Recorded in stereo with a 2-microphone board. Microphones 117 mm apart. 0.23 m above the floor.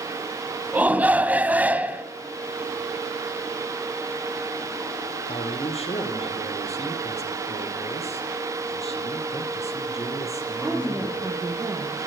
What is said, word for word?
Onda F. Are you sure my racing has the progress? She got to see Julius.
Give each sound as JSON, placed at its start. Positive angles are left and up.
{"t": 0.7, "sound": "a shout", "side_deg": -15, "distance_m": 1.9}
{"t": 5.3, "sound": "a man speaking", "side_deg": 60, "distance_m": 7.0}
{"t": 10.6, "sound": "a woman speaking", "side_deg": -15, "distance_m": 7.0}